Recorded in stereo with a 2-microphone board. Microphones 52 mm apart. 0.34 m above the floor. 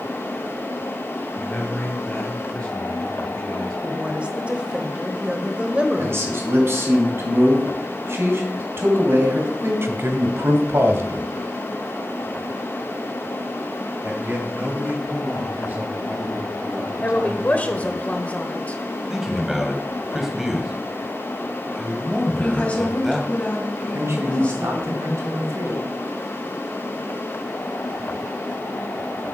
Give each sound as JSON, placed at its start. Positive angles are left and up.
{"t": 1.4, "sound": "a man speaking", "side_deg": 20, "distance_m": 4.5}
{"t": 3.8, "sound": "a woman speaking", "side_deg": -25, "distance_m": 1.3}
{"t": 6.0, "sound": "a man speaking", "side_deg": -55, "distance_m": 2.5}
{"t": 9.8, "sound": "a man speaking", "side_deg": -55, "distance_m": 1.5}
{"t": 14.0, "sound": "a man speaking", "side_deg": -35, "distance_m": 4.5}
{"t": 17.0, "sound": "a woman speaking", "side_deg": 30, "distance_m": 1.2}
{"t": 19.1, "sound": "a man speaking", "side_deg": -10, "distance_m": 2.0}
{"t": 22.4, "sound": "a woman speaking", "side_deg": 25, "distance_m": 2.0}
{"t": 23.9, "sound": "a man speaking", "side_deg": -65, "distance_m": 2.5}